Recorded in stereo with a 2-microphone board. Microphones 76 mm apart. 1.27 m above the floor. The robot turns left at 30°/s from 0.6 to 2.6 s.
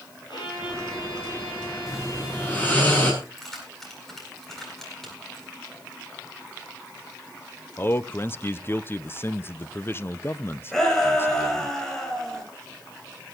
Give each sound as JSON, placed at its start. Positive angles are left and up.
{"t": 0.3, "sound": "a violin", "azimuth_deg": 100, "distance_m": 7.5}
{"t": 1.9, "sound": "snoring", "side_deg": 40, "distance_m": 7.0}
{"t": 3.2, "sound": "keys jangling", "side_deg": 5, "distance_m": 9.5}
{"t": 7.8, "sound": "a man speaking", "side_deg": 30, "distance_m": 0.7}
{"t": 10.7, "sound": "a shout", "side_deg": 5, "distance_m": 6.0}